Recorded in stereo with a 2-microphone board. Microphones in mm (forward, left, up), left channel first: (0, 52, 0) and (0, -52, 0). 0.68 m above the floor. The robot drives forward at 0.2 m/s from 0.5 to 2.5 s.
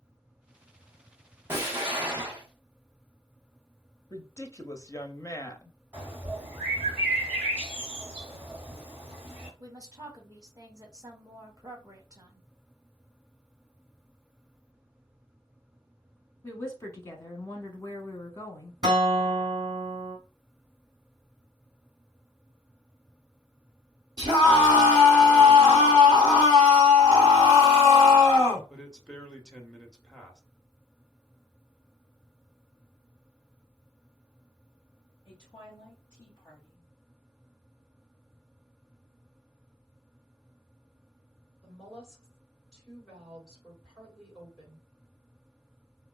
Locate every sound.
1.5 s an explosion: 20° right (ahead or behind), 1.0 m; by 2.4 s 15° right (ahead or behind), 1.1 m
4.1 s a woman speaking: 30° left (ahead or behind), 0.6 m
5.9 s a bird: 15° right (ahead or behind), 1.5 m
9.6 s a woman speaking: 35° right (ahead or behind), 0.8 m
16.4 s a woman speaking: 25° left (ahead or behind), 0.9 m
18.8 s a guitar: 45° right (ahead or behind), 0.9 m
24.2 s a scream: 40° right (ahead or behind), 1.3 m
28.7 s a man speaking: 5° left (ahead or behind), 0.6 m
35.2 s a woman speaking: 25° left (ahead or behind), 1.3 m
41.6 s a woman speaking: centre (ahead or behind), 1.9 m